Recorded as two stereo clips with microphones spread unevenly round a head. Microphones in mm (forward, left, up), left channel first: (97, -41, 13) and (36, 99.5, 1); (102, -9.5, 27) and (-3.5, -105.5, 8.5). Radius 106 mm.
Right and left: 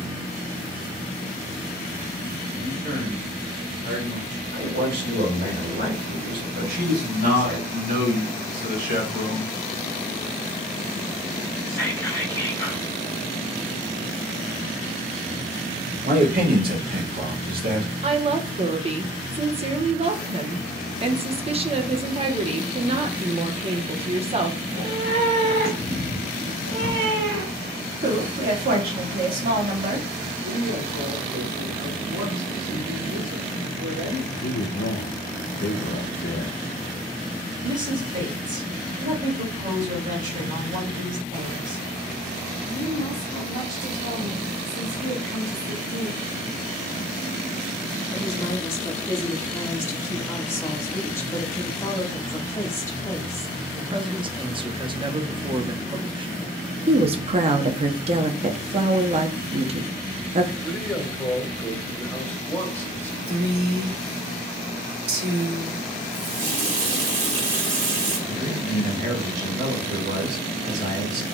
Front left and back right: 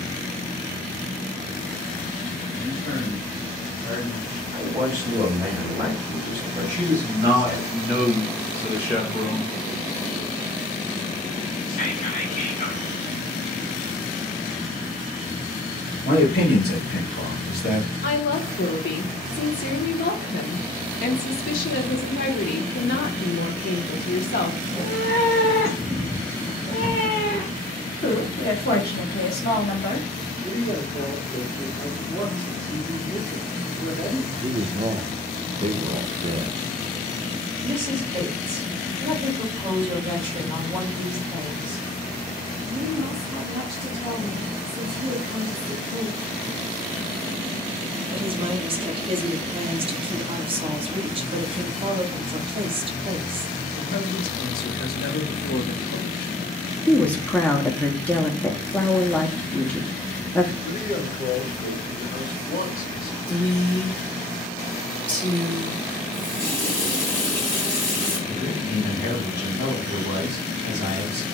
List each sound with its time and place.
2.5 s a man speaking: 115° left, 2.5 m
4.5 s a man speaking: 145° left, 3.5 m
6.7 s a man speaking: 150° left, 3.5 m
11.7 s whispering: 5° left, 1.0 m
16.1 s a man speaking: 90° left, 1.7 m
18.0 s a woman speaking: 70° left, 1.0 m
24.6 s a cat meowing: 120° left, 2.5 m
28.0 s a woman speaking: 90° left, 1.8 m
30.4 s a man speaking: 120° left, 2.5 m
34.3 s a man speaking: 90° right, 0.6 m
37.6 s a woman speaking: 165° left, 2.5 m
42.6 s a woman speaking: 140° left, 2.5 m
48.1 s a woman speaking: 140° right, 0.8 m
53.7 s a man speaking: 60° left, 0.9 m
56.9 s a woman speaking: 130° left, 0.6 m
60.6 s a man speaking: 10° left, 2 m
63.3 s a woman speaking: 130° left, 1.5 m
66.1 s a running tap: 120° left, 2 m
68.3 s a man speaking: 120° left, 3 m